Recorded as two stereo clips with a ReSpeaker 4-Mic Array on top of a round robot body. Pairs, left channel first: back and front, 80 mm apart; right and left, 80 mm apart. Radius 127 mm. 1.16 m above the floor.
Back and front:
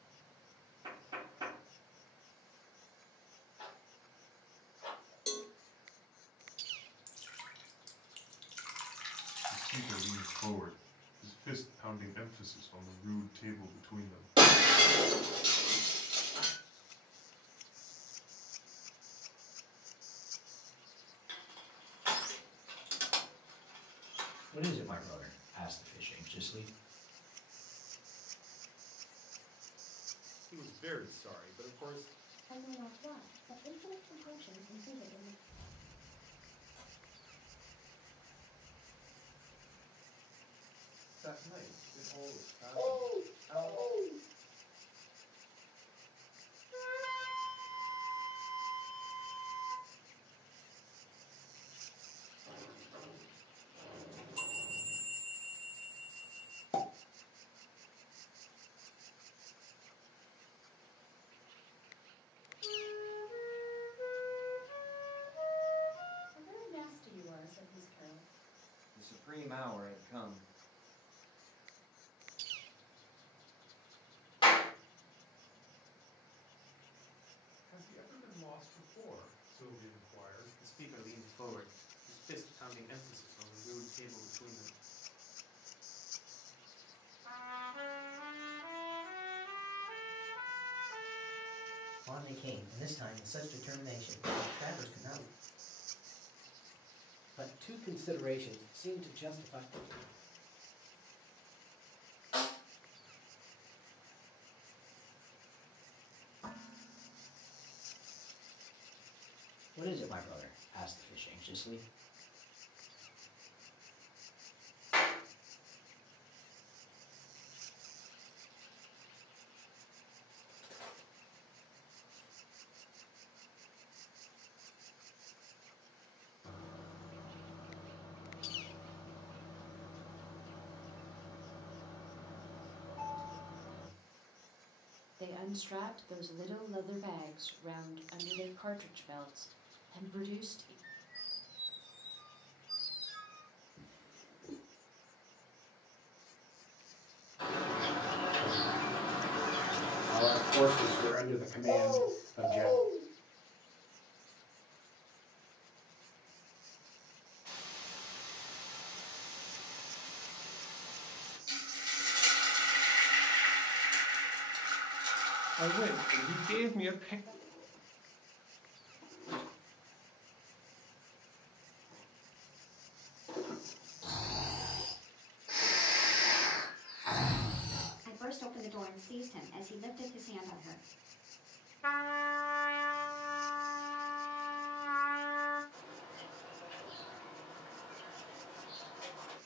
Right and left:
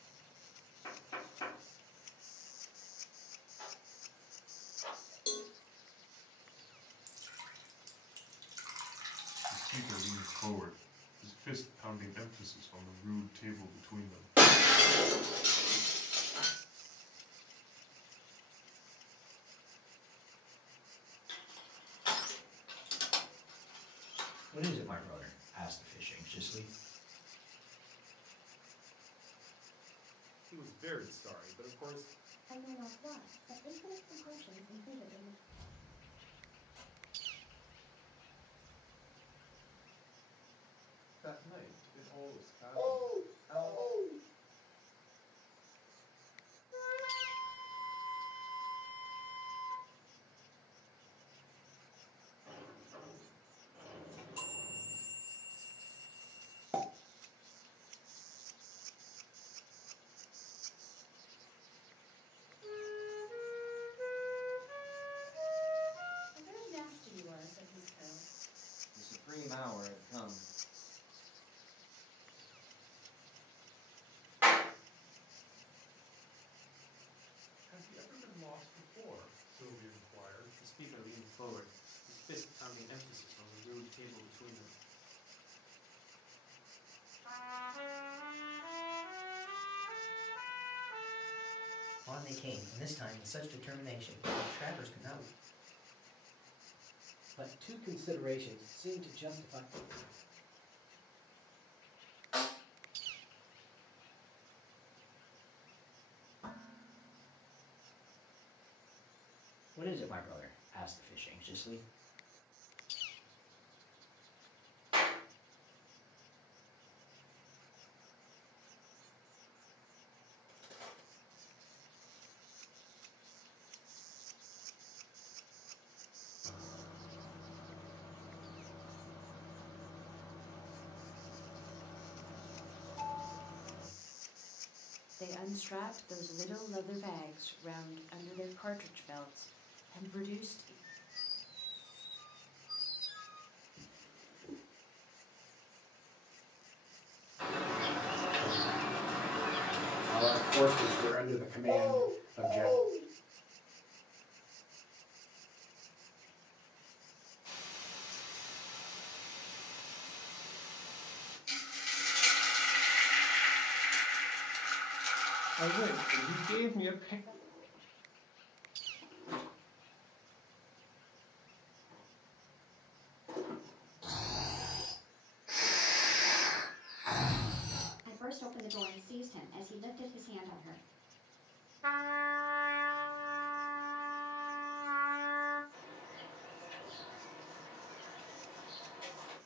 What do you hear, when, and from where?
0.8 s knocking: 40° right, 0.5 m
3.6 s a zipper: 170° left, 1.4 m
5.3 s a cowbell: 95° right, 0.6 m
7.1 s dripping: 100° left, 0.7 m
9.5 s a man speaking: 170° left, 1.5 m
14.4 s breaking glass: 15° left, 0.8 m
21.3 s crushing: 65° right, 0.7 m
24.5 s a man speaking: 160° left, 1.3 m
30.5 s a man speaking: 55° left, 0.7 m
32.5 s a woman speaking: 155° right, 0.9 m
35.5 s keys jangling: 175° left, 1.5 m
41.2 s a woman speaking: 50° right, 0.8 m
42.8 s a bird: 145° left, 0.9 m
46.7 s a flute: 100° right, 0.6 m
52.5 s a sliding door: 20° left, 0.7 m
54.1 s a chime: 80° right, 0.9 m
56.7 s a pop: 160° left, 0.5 m
62.6 s a flute: 165° left, 0.7 m
66.3 s a woman speaking: straight behind, 1.1 m
69.0 s a man speaking: 70° right, 1.1 m
74.4 s a clap: 155° left, 0.8 m
77.7 s a man speaking: 170° left, 1.2 m
80.6 s a man speaking: 120° right, 0.6 m
87.2 s a trumpet: 30° left, 0.8 m
92.1 s a man speaking: straight ahead, 1.0 m
94.2 s a gunshot: 80° left, 1.2 m
97.4 s a man speaking: 110° left, 1.3 m
99.7 s a whoosh: 155° right, 0.9 m
102.3 s a snare drum: 175° right, 0.7 m
106.4 s dishes clattering: 120° left, 1.0 m
109.8 s a man speaking: 155° right, 0.8 m
114.9 s a clap: 100° left, 0.5 m
120.3 s a crack: 80° left, 1.2 m
126.4 s a microwave: 140° right, 0.5 m
132.9 s a ringtone: 165° left, 1.3 m
135.2 s a woman speaking: 25° right, 0.5 m
140.8 s a squeak: 95° right, 0.7 m
143.8 s a drawer: 95° left, 0.9 m
147.4 s a bird: 165° left, 1.5 m
150.1 s a man speaking: 165° left, 1.0 m
151.7 s a bird: 170° left, 1.3 m
157.4 s a hiss: 70° right, 1.2 m
161.5 s frying: 5° right, 1.1 m
165.6 s a man speaking: 80° right, 0.6 m
167.3 s a drawer: 145° left, 0.9 m
174.0 s snoring: 175° left, 1.2 m
178.1 s a woman speaking: 100° left, 1.2 m
181.8 s a trumpet: 125° left, 0.7 m
185.7 s a bird: 110° left, 1.2 m